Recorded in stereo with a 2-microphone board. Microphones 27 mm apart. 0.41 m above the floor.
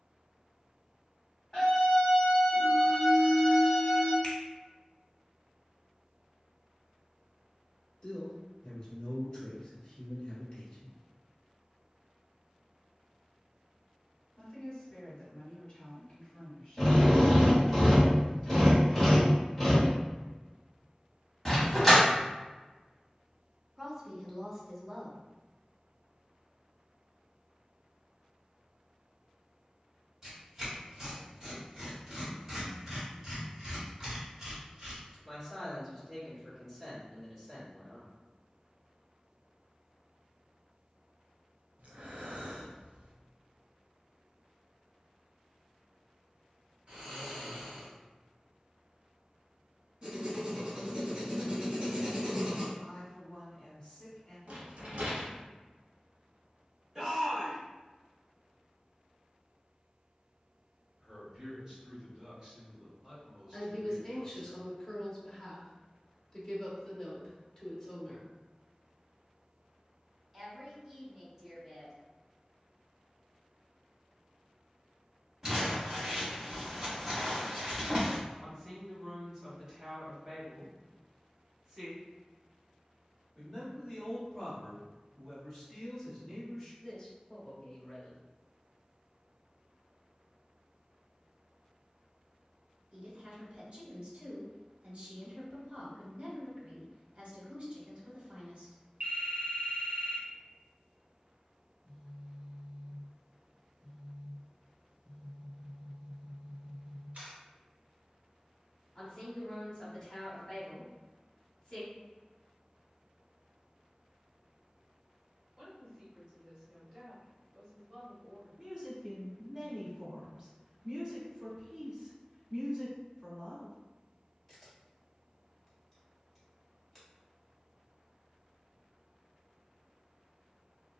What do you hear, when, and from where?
1.5 s a scream: 15° left (ahead or behind), 1.7 m; by 4.1 s 20° right (ahead or behind), 1.2 m
4.2 s a finger snap: 45° left (ahead or behind), 0.7 m
8.0 s a man speaking: 30° left (ahead or behind), 1.2 m
14.4 s a woman speaking: 40° left (ahead or behind), 1.4 m
16.8 s a drill: 5° left (ahead or behind), 1.4 m
21.4 s a dog barking: 5° left (ahead or behind), 1.1 m
23.8 s a woman speaking: 5° right (ahead or behind), 0.8 m
30.2 s tearing paper: 20° right (ahead or behind), 2.0 m
35.2 s a man speaking: centre (ahead or behind), 1.3 m
41.8 s breathing: 80° right, 0.8 m
46.9 s snoring: 50° right (ahead or behind), 1.9 m
50.0 s writing: 40° right (ahead or behind), 1.0 m
52.8 s a woman speaking: 35° left (ahead or behind), 1.2 m
54.5 s a rattle: 65° right (ahead or behind), 1.0 m
57.0 s a shout: 15° right (ahead or behind), 1.8 m
61.0 s a man speaking: 10° right (ahead or behind), 1.5 m
63.5 s a woman speaking: 25° left (ahead or behind), 1.0 m
70.3 s a woman speaking: 5° right (ahead or behind), 1.3 m
75.4 s crumpling: 10° right (ahead or behind), 1.6 m
78.4 s a woman speaking: 15° right (ahead or behind), 1.8 m
83.3 s a man speaking: centre (ahead or behind), 1.5 m
86.8 s a man speaking: 25° left (ahead or behind), 0.9 m
92.9 s a woman speaking: 45° right (ahead or behind), 1.1 m
99.0 s a phone ringing: 60° right (ahead or behind), 1.4 m
101.8 s a phone buzzing: 25° right (ahead or behind), 1.4 m
107.1 s a camera shutter: 60° right (ahead or behind), 1.8 m
109.0 s a woman speaking: 30° left (ahead or behind), 1.4 m
115.6 s a woman speaking: 15° right (ahead or behind), 2.0 m
118.6 s a woman speaking: 25° right (ahead or behind), 0.9 m
124.5 s a camera shutter: 5° left (ahead or behind), 1.3 m